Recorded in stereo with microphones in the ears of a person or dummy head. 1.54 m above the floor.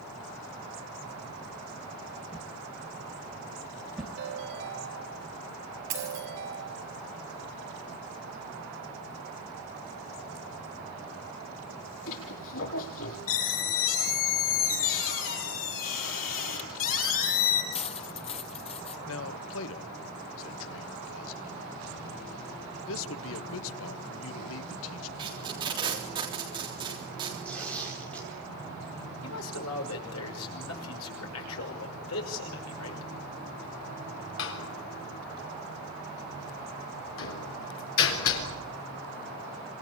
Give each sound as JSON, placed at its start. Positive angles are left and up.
{"t": 2.3, "sound": "a whoosh", "side_deg": 0, "distance_m": 3.0}
{"t": 4.2, "sound": "a ringtone", "side_deg": -80, "distance_m": 4.5}
{"t": 5.9, "sound": "a dropped coin", "side_deg": -15, "distance_m": 1.4}
{"t": 12.1, "sound": "a squeak", "side_deg": 75, "distance_m": 9.0}
{"t": 17.7, "sound": "cutlery clinking", "side_deg": 30, "distance_m": 1.5}
{"t": 19.1, "sound": "a man speaking", "side_deg": 75, "distance_m": 1.1}
{"t": 25.2, "sound": "tape being pulled", "side_deg": -25, "distance_m": 4.0}
{"t": 27.4, "sound": "tearing paper", "side_deg": 5, "distance_m": 5.0}
{"t": 29.2, "sound": "a man speaking", "side_deg": 85, "distance_m": 5.5}
{"t": 34.4, "sound": "a door slam", "side_deg": 75, "distance_m": 3.5}